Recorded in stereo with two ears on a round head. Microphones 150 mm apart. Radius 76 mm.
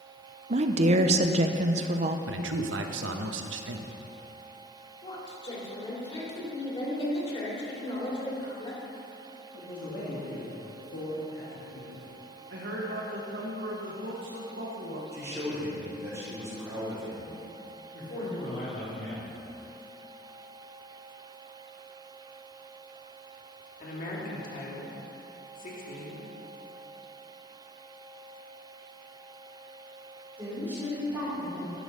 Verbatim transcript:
My dear, said Jenkins, revolving. In truth, I saw no such thing. What, gentlemen, takes it even in the church to acknowledge the matter? It was a wedding for Catherine. I heard about the number of the votes of the buffalo. She showed him that she was proud of him. Before you relied on him. An American title, sixteen. The Lucian Pattern.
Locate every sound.
0.5 s a woman speaking: 40° right (ahead or behind), 0.6 m
2.3 s a man speaking: 85° right, 0.8 m
5.0 s a woman speaking: 35° left (ahead or behind), 2.5 m
9.5 s a man speaking: 75° left (ahead or behind), 2.5 m
12.5 s a woman speaking: 75° right (ahead or behind), 1.5 m
15.1 s a man speaking: 15° right (ahead or behind), 3.5 m
17.9 s a man speaking: 80° left, 3.5 m
23.8 s a woman speaking: 55° left (ahead or behind), 2.5 m
30.4 s a woman speaking: 15° right (ahead or behind), 4 m